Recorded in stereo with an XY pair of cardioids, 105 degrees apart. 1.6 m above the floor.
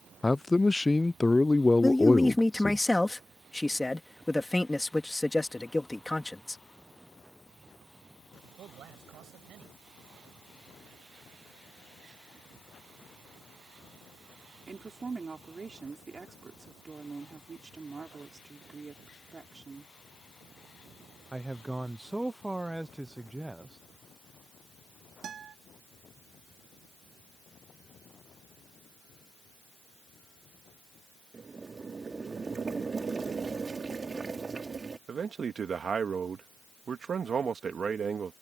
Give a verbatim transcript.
Have the machine thoroughly well oiled. Will you leave me to myself? She said, with a faintness which suggested a guilty conscience. Full glass costs a penny. In performing operations, the experts of Dorlone have reached a marvelous degree of perfection. I have gone so far as to suggest... Eventually to the high road, which runs almost at right angles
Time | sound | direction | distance
0.2 | a man speaking | 15° left | ?
1.8 | a man speaking | 15° left | ?
8.4 | a man speaking | 70° right | ?
14.7 | a woman speaking | 25° right | ?
21.3 | a man speaking | 10° right | ?
25.2 | a guitar | 55° right | ?
31.3 | boiling | 30° right | ?
35.1 | a man speaking | 40° right | ?